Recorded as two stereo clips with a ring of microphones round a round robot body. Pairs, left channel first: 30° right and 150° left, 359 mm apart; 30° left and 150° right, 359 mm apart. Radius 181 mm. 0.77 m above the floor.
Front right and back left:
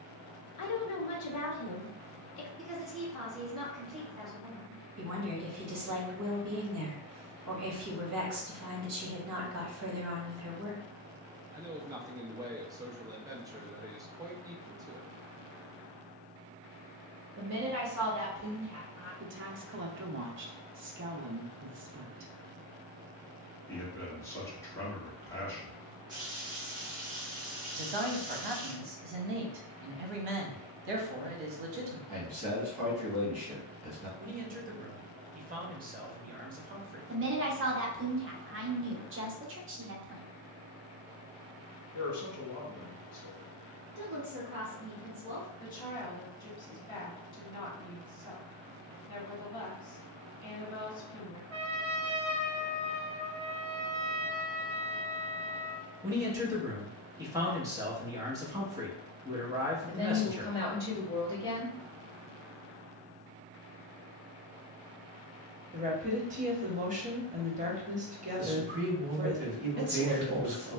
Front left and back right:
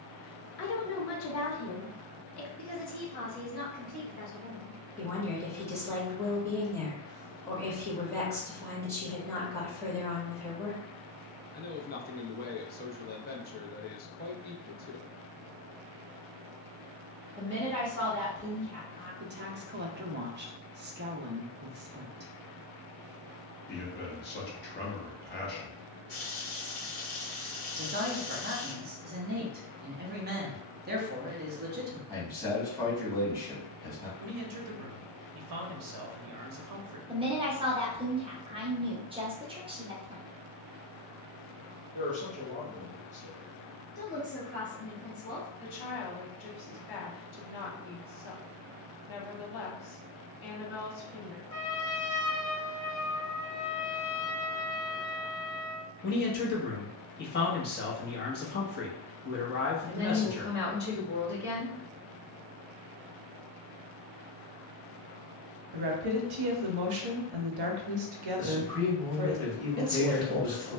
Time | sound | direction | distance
0.6 | a woman speaking | 5° right | 1.0 m
2.6 | a woman speaking | 60° left | 1.5 m
5.0 | a woman speaking | 110° left | 1.3 m
11.5 | a man speaking | 75° left | 0.6 m
17.4 | a woman speaking | 115° left | 0.9 m
19.2 | a woman speaking | 175° left | 0.6 m
23.7 | a man speaking | 45° left | 1.1 m
26.1 | a running tap | 80° left | 1.4 m
27.7 | a man speaking | 150° left | 0.9 m
32.1 | a man speaking | 105° left | 1.8 m
34.2 | a man speaking | 150° right | 0.8 m
37.1 | a woman speaking | 145° left | 0.8 m
41.9 | a man speaking | 30° right | 1.3 m
44.0 | a woman speaking | 95° left | 1.0 m
45.6 | a woman speaking | 45° left | 1.5 m
51.5 | a trumpet | 110° left | 0.9 m
56.0 | a man speaking | 75° left | 1.1 m
59.9 | a woman speaking | 90° left | 2.0 m
65.7 | a woman speaking | 140° right | 0.8 m
68.4 | a man speaking | 100° left | 1.6 m
69.8 | a woman speaking | 105° left | 1.3 m